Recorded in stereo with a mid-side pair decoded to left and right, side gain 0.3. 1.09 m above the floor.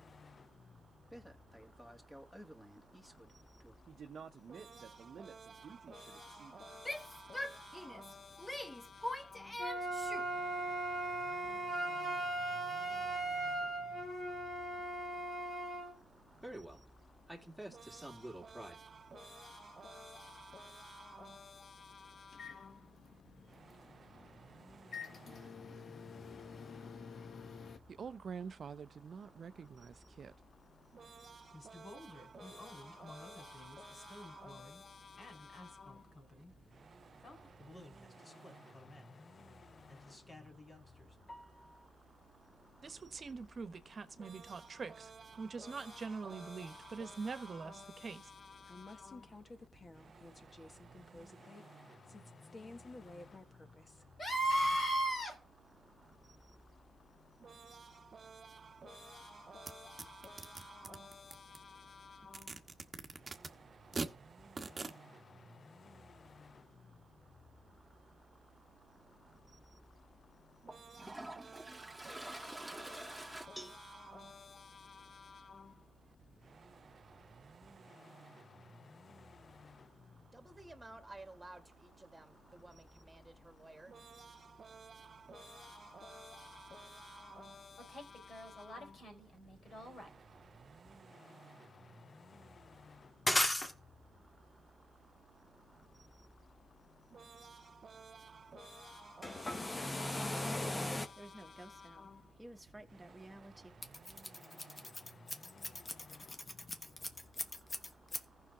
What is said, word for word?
Better, they advised, go overland eastward. He did not admit that the limits of duty should exceed. Mister Penis, please point and shoot. Very well. I confess to some little pride. The old grandfather did not recognize Kit. Mister Boulder, who owned, among other things, a stone quarry and an asphalt company, felt that the balloon has to split automatically and to scatter the youngsters. This would seem to prove that cats may be taught tricks, which is not generally believed, but is nevertheless the case. I must encounter the peril, answered Jason composedly, since it stands in the way of my purpose. Double the amount I had allowed to each of them, the woman commanded her lawyer. We'll take the girls a lot of candy and make it all right. There's no ghost now. He was frightened at reality.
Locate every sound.
1.1 s a man speaking: 10° left, 2.5 m
3.9 s a man speaking: 65° right, 0.7 m
6.8 s a shout: 20° left, 1.6 m
9.6 s a flute: 50° left, 3 m
16.4 s a man speaking: 5° right, 2.5 m
22.3 s a microwave: 70° left, 0.7 m
27.9 s a woman speaking: 60° right, 0.5 m
31.5 s a woman speaking: 50° left, 4 m
37.6 s a man speaking: 35° left, 3.5 m
41.3 s a piano: 35° left, 3 m
42.8 s a woman speaking: 50° right, 1.2 m
48.7 s a woman speaking: 40° left, 1.8 m
54.2 s a scream: 65° left, 3.5 m
59.7 s tearing paper: 40° right, 1.1 m
70.7 s a toilet flushing: 5° right, 2.0 m
73.6 s a cowbell: 10° left, 0.7 m
80.3 s a woman speaking: 15° right, 2 m
87.8 s a woman speaking: 60° left, 4.5 m
93.3 s breaking glass: 30° left, 1.8 m
99.2 s a hair dryer: 30° left, 1.1 m
101.2 s a woman speaking: 10° right, 1.6 m
103.8 s scissors: 35° left, 1.3 m